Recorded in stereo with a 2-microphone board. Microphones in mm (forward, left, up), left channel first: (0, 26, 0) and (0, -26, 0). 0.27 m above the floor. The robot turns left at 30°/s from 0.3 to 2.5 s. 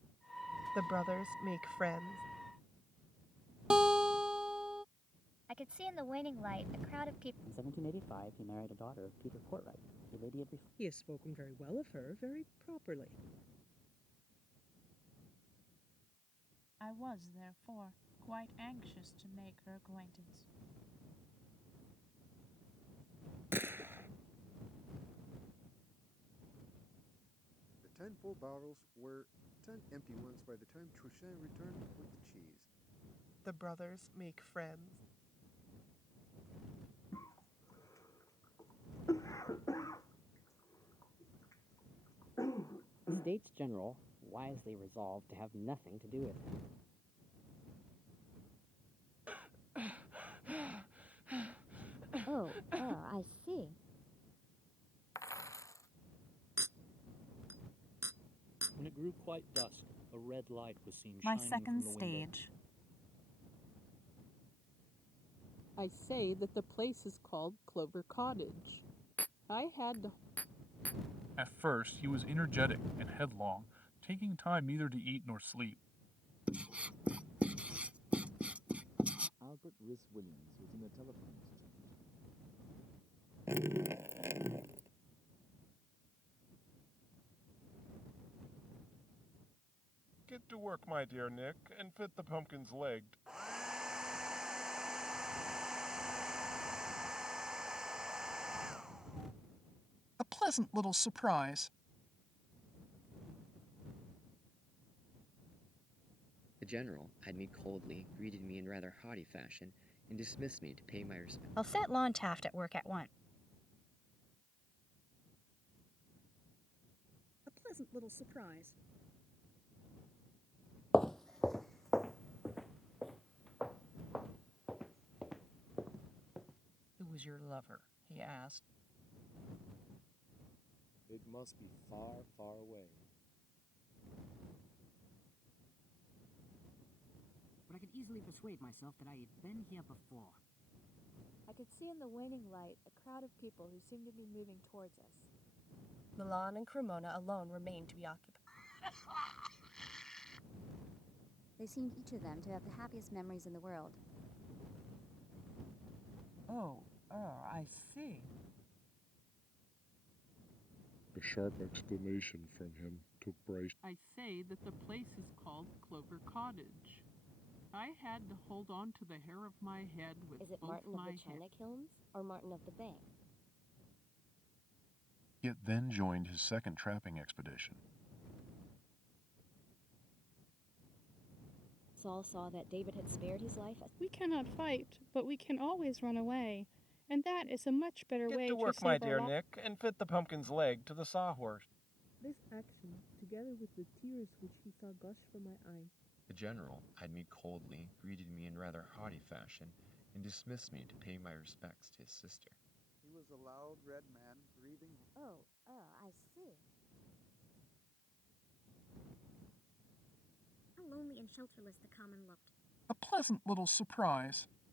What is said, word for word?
The brothers make friends. I could see in the waning light a crowd of people. In seventeen eighty-five, he married a daughter of Peter Courtright, a lady of... He has spoken very well of her, very properly. I was, therefore, quite anxious to make her acquaintance. The ten full bottles were ten empty ones by the time Truchen returned with the cheese. The brothers make friends. The States General wisely resolved to have nothing to do with him. Oh, oh, I see. When it grew quite dusk, a red light was seen My shining second from the window. Stage. I say that the place is called Clover Cottage. I had to... At first, he was energetic and headlong, taking time neither to eat nor sleep. Albert Rhys Williams was in the telephone system. Get to work, my dear Nick, and fit the pumpkin's leg. A pleasant little surprise. The general had me coldly, greeted me in rather haughty fashion, and dismissed me to pay my respect. I'll set Lawn Taft at work at once. A pleasant little surprise. Who was your lover? He asked. It must be far, far away. But I could easily persuade myself that I had been here before. I could see in the waning light a crowd of people who seemed to be moving towards us. Milan and Cremona alone remained to be occupied. They seemed each of them to have the happiest memories in the world. Oh, oh, I see. A sharp exclamation from him took Bryce. I say that the place is called Clover Cottage. I had to hold on to the hair of my head with Is it both Martin my of the China Kilns or Martin of the Bank? It then joined his second trapping expedition. Saul saw that David had spared his life. We cannot fight, but we can always run away. And that is a much better Get way to work, to my dear Nick, and fit the pumpkin's leg to the sawhorse. This action, together with the tears which he saw gush from my eyes. The general eyed me coldly, greeted me in rather haughty fashion, and dismissed me to pay my respects to his sister. He was a loud red man, breathing... Oh, oh, I see. How lonely and shelterless the common looked. A pleasant little surprise.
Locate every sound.
0.8 s a woman speaking: 25° right (ahead or behind); by 2.2 s 15° right (ahead or behind)
3.7 s a guitar: 15° right (ahead or behind)
5.5 s a woman speaking: 20° right (ahead or behind)
7.4 s a man speaking: 45° left (ahead or behind)
10.8 s a woman speaking: 20° left (ahead or behind)
16.8 s a woman speaking: 5° right (ahead or behind)
23.5 s a gunshot: 45° right (ahead or behind)
27.8 s a man speaking: 10° right (ahead or behind)
33.5 s a woman speaking: 5° left (ahead or behind)
37.1 s a cough: 85° left
43.1 s a man speaking: 35° right (ahead or behind)
49.3 s breathing: 25° right (ahead or behind)
52.3 s a woman speaking: 25° right (ahead or behind)
55.1 s a dropped coin: 85° left
56.6 s a clink: 55° right (ahead or behind)
58.8 s a man speaking: 40° right (ahead or behind)
61.2 s a woman speaking: 50° left (ahead or behind)
65.8 s a woman speaking: 80° left
69.2 s a clink: 30° left (ahead or behind)
71.4 s a man speaking: 35° right (ahead or behind)
76.5 s writing: 25° right (ahead or behind)
79.4 s a man speaking: 75° right (ahead or behind)
83.5 s dripping: 55° right (ahead or behind)
90.3 s a man speaking: 25° right (ahead or behind)
93.3 s a hair dryer: 15° right (ahead or behind)
100.2 s a woman speaking: 5° right (ahead or behind)
106.6 s a man speaking: 20° right (ahead or behind)
111.6 s a woman speaking: 15° left (ahead or behind)
117.5 s a woman speaking: 45° right (ahead or behind)
120.9 s footsteps: 10° left (ahead or behind); by 126.6 s centre (ahead or behind)
127.0 s a woman speaking: 25° right (ahead or behind)
131.1 s a man speaking: 80° left
137.7 s a man speaking: 40° left (ahead or behind)
141.5 s a woman speaking: 60° left (ahead or behind)
146.2 s a woman speaking: 5° left (ahead or behind)
148.5 s a cough: 10° left (ahead or behind)
151.6 s a woman speaking: centre (ahead or behind)
156.5 s a woman speaking: 35° right (ahead or behind)
161.2 s a man speaking: 30° left (ahead or behind)
163.8 s a woman speaking: 35° right (ahead or behind)
170.4 s a woman speaking: 25° right (ahead or behind)
175.4 s a man speaking: 25° right (ahead or behind)
182.0 s a woman speaking: 20° right (ahead or behind)
184.0 s a woman speaking: 5° left (ahead or behind)
188.3 s a man speaking: 25° left (ahead or behind)
192.2 s a woman speaking: 70° left (ahead or behind)
196.3 s a man speaking: 20° right (ahead or behind)
203.0 s a man speaking: 75° right (ahead or behind)
205.2 s a woman speaking: 70° right (ahead or behind)
210.8 s a woman speaking: 45° left (ahead or behind)
212.9 s a woman speaking: 35° left (ahead or behind)